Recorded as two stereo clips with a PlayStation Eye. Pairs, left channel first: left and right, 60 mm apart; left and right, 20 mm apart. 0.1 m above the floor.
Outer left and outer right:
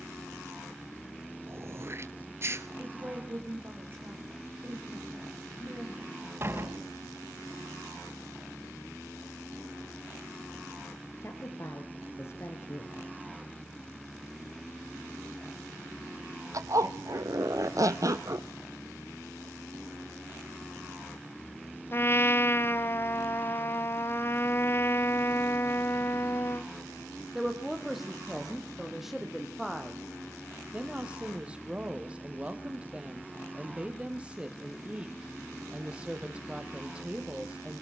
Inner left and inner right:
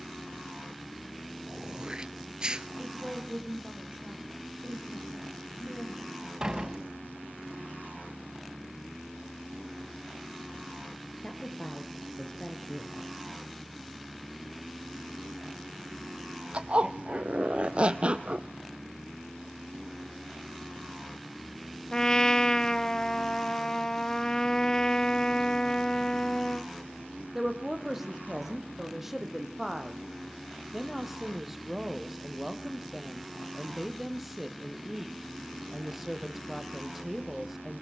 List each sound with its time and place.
1.5 s throat clearing: 45° right (ahead or behind), 1.1 m
2.8 s a woman speaking: 35° right (ahead or behind), 8 m
6.4 s a door slam: 40° right (ahead or behind), 7.5 m
11.2 s a woman speaking: 45° left (ahead or behind), 2.5 m
16.5 s a zipper: 70° right (ahead or behind), 1.2 m
21.9 s a trumpet: 40° left (ahead or behind), 0.6 m
27.4 s a woman speaking: 5° right (ahead or behind), 3.5 m
30.7 s a woman speaking: 20° right (ahead or behind), 3 m